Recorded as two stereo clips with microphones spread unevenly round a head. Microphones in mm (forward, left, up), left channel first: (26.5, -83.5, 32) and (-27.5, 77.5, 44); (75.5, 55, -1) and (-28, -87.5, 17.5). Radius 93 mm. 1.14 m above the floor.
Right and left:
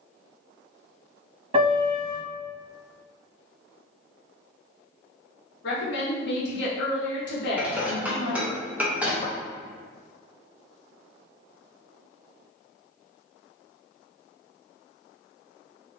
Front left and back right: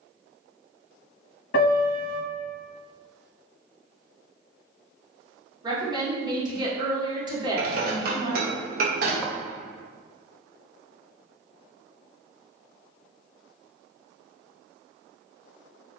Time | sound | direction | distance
1.5 | a piano | 55° left | 1.2 m
5.6 | a woman speaking | 60° right | 1.3 m
7.6 | dishes clattering | 170° right | 0.8 m
9.2 | a thud | 55° right | 0.5 m